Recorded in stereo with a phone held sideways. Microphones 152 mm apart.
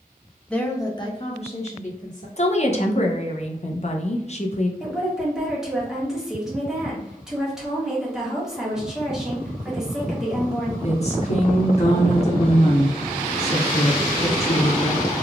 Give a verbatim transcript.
There, let that conversation be concise. It's only a temporary arrangement, Bunny, she pleaded. It would have been better to have undeceived me then, to have told me that the hopes I was cherishing for the sake of the unborn... It's King God of the Moon, said Philip.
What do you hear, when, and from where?
0.5 s a woman speaking: 5° left (ahead or behind), 0.8 m; by 2.3 s 55° left (ahead or behind), 2.0 m
2.4 s a woman speaking: 45° left (ahead or behind), 0.8 m
4.8 s a woman speaking: 5° right (ahead or behind), 1.7 m
10.8 s a woman speaking: 45° left (ahead or behind), 0.9 m